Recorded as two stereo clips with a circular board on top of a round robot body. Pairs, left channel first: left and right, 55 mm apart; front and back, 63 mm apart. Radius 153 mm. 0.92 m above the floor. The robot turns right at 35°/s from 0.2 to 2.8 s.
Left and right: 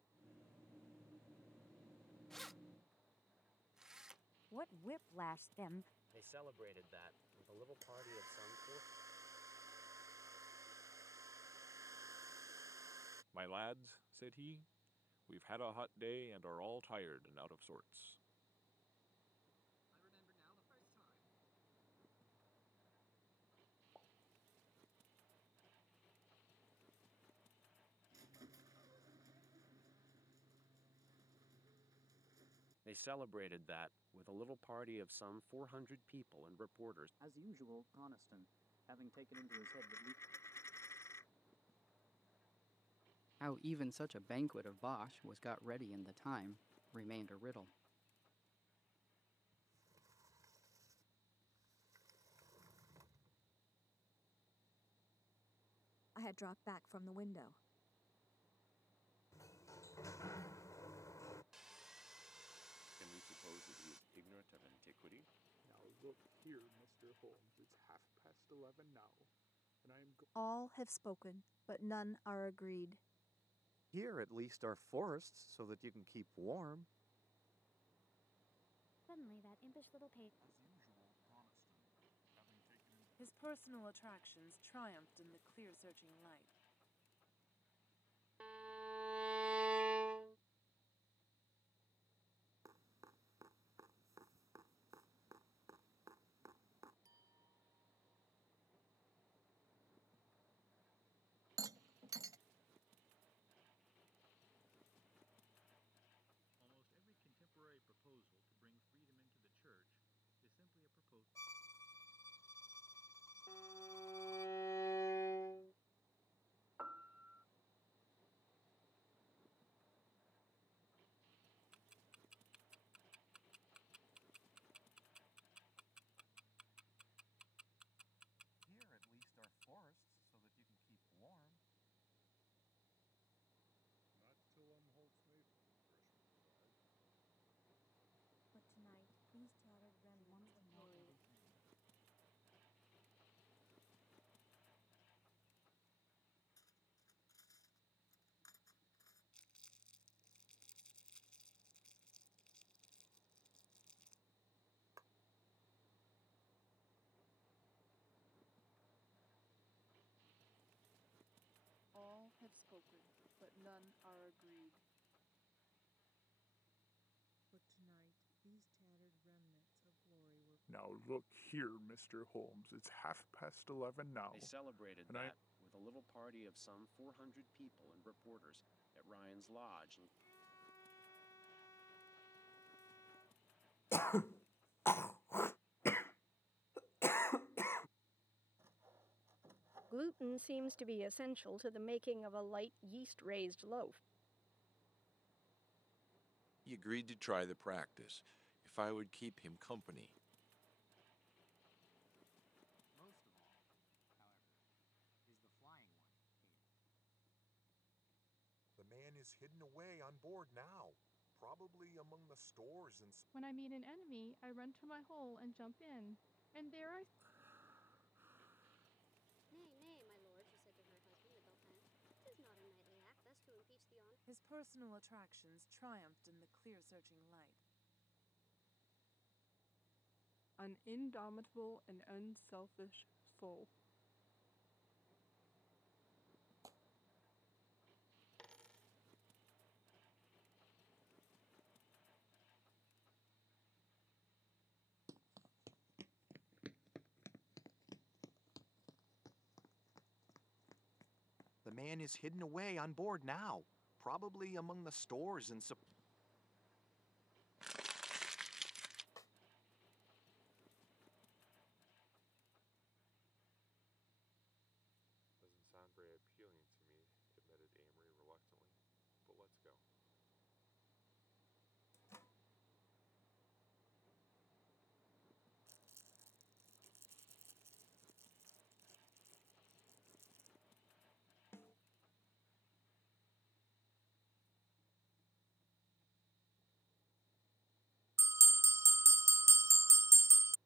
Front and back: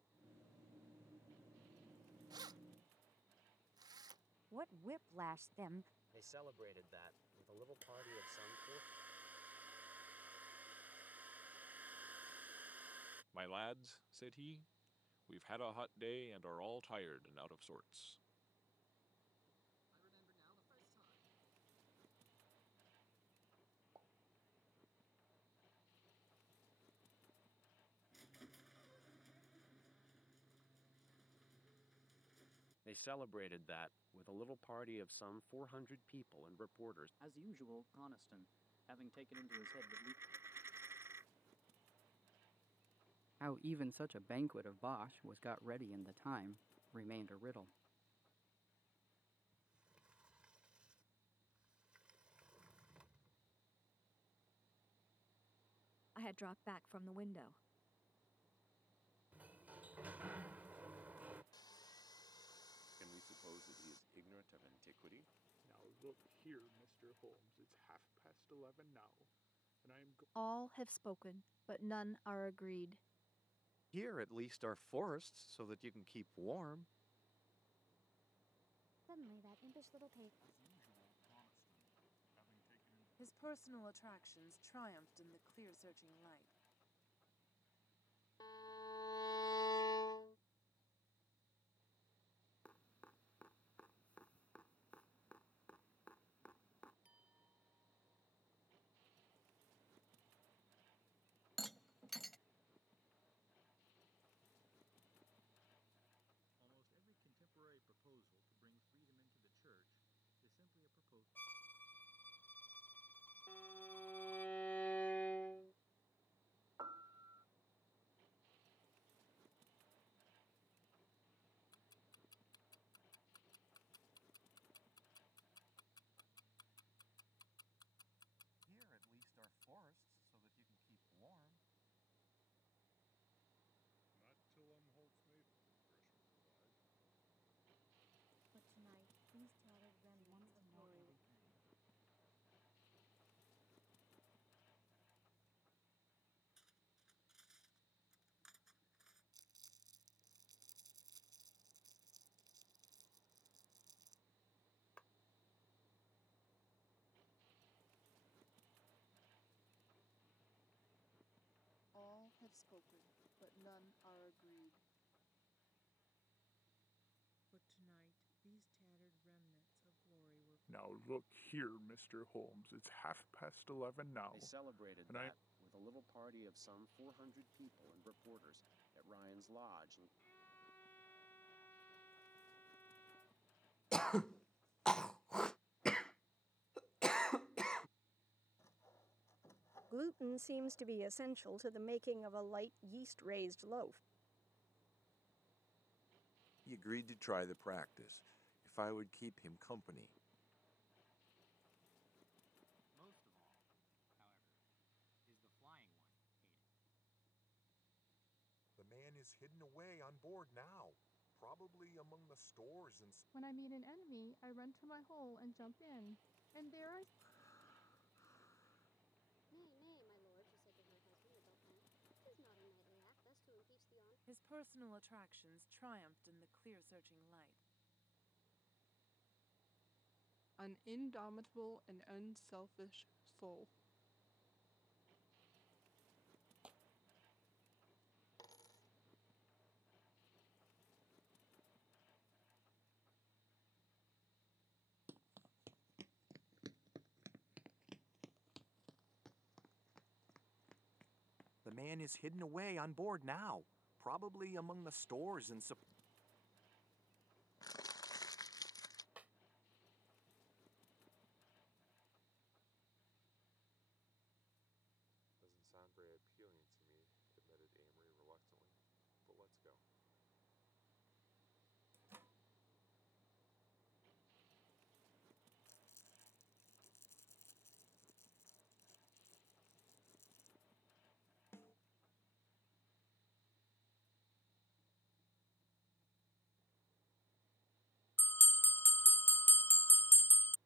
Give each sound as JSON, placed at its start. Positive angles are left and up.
{"t": 2.3, "sound": "keys jangling", "azimuth_deg": 170}
{"t": 4.5, "sound": "a woman speaking", "azimuth_deg": 135}
{"t": 6.1, "sound": "a man speaking", "azimuth_deg": -140}
{"t": 7.8, "sound": "a hair dryer", "azimuth_deg": -115}
{"t": 13.3, "sound": "a man speaking", "azimuth_deg": -100}
{"t": 19.9, "sound": "a man speaking", "azimuth_deg": -160}
{"t": 23.9, "sound": "a pop", "azimuth_deg": 175}
{"t": 28.1, "sound": "a squeak", "azimuth_deg": -90}
{"t": 32.9, "sound": "a man speaking", "azimuth_deg": -55}
{"t": 37.2, "sound": "a man speaking", "azimuth_deg": -95}
{"t": 39.1, "sound": "a dropped coin", "azimuth_deg": 130}
{"t": 43.4, "sound": "a man speaking", "azimuth_deg": 175}
{"t": 49.5, "sound": "a sliding door", "azimuth_deg": -105}
{"t": 56.1, "sound": "a woman speaking", "azimuth_deg": 70}
{"t": 59.3, "sound": "a sliding door", "azimuth_deg": 115}
{"t": 61.5, "sound": "sawing", "azimuth_deg": -10}
{"t": 63.0, "sound": "a man speaking", "azimuth_deg": -135}
{"t": 65.6, "sound": "a man speaking", "azimuth_deg": -105}
{"t": 70.3, "sound": "a woman speaking", "azimuth_deg": 65}
{"t": 73.9, "sound": "a man speaking", "azimuth_deg": -85}
{"t": 79.1, "sound": "a woman speaking", "azimuth_deg": 145}
{"t": 80.4, "sound": "a man speaking", "azimuth_deg": -50}
{"t": 83.2, "sound": "a woman speaking", "azimuth_deg": 40}
{"t": 88.4, "sound": "a violin", "azimuth_deg": -20}
{"t": 92.7, "sound": "dripping", "azimuth_deg": -70}
{"t": 97.0, "sound": "a clink", "azimuth_deg": -110}
{"t": 101.6, "sound": "a rattle", "azimuth_deg": -90}
{"t": 106.6, "sound": "a man speaking", "azimuth_deg": -160}
{"t": 111.3, "sound": "a violin", "azimuth_deg": 60}
{"t": 113.5, "sound": "a violin", "azimuth_deg": 70}
{"t": 116.8, "sound": "a piano", "azimuth_deg": -155}
{"t": 121.7, "sound": "ticking", "azimuth_deg": -15}
{"t": 128.7, "sound": "a man speaking", "azimuth_deg": 130}
{"t": 134.1, "sound": "a man speaking", "azimuth_deg": -85}
{"t": 138.5, "sound": "a woman speaking", "azimuth_deg": 130}
{"t": 140.1, "sound": "a woman speaking", "azimuth_deg": 135}
{"t": 146.6, "sound": "cutlery clinking", "azimuth_deg": 95}
{"t": 149.3, "sound": "crumpling", "azimuth_deg": 165}
{"t": 155.0, "sound": "a clap", "azimuth_deg": -75}
{"t": 161.9, "sound": "a woman speaking", "azimuth_deg": -25}
{"t": 167.5, "sound": "a woman speaking", "azimuth_deg": -90}
{"t": 170.7, "sound": "a man speaking", "azimuth_deg": 55}
{"t": 174.3, "sound": "a man speaking", "azimuth_deg": 170}
{"t": 180.2, "sound": "a violin", "azimuth_deg": 60}
{"t": 183.9, "sound": "throat clearing", "azimuth_deg": 75}
{"t": 188.6, "sound": "sawing", "azimuth_deg": -50}
{"t": 189.9, "sound": "a woman speaking", "azimuth_deg": -150}
{"t": 196.7, "sound": "a man speaking", "azimuth_deg": -5}
{"t": 202.9, "sound": "a man speaking", "azimuth_deg": 110}
{"t": 208.8, "sound": "a man speaking", "azimuth_deg": -50}
{"t": 213.3, "sound": "a woman speaking", "azimuth_deg": 20}
{"t": 217.2, "sound": "breathing", "azimuth_deg": -40}
{"t": 219.5, "sound": "a woman speaking", "azimuth_deg": 0}
{"t": 224.3, "sound": "a woman speaking", "azimuth_deg": -120}
{"t": 230.6, "sound": "a woman speaking", "azimuth_deg": 85}
{"t": 236.6, "sound": "tearing paper", "azimuth_deg": -105}
{"t": 238.4, "sound": "a dropped coin", "azimuth_deg": 20}
{"t": 245.1, "sound": "running footsteps", "azimuth_deg": -120}
{"t": 251.7, "sound": "a man speaking", "azimuth_deg": 150}
{"t": 255.9, "sound": "crumpling", "azimuth_deg": -10}
{"t": 259.2, "sound": "a snare drum", "azimuth_deg": 110}
{"t": 265.4, "sound": "a man speaking", "azimuth_deg": -155}
{"t": 271.9, "sound": "a microwave", "azimuth_deg": 125}
{"t": 275.7, "sound": "crumpling", "azimuth_deg": -50}
{"t": 281.5, "sound": "a snare drum", "azimuth_deg": 50}
{"t": 288.2, "sound": "a bell", "azimuth_deg": -60}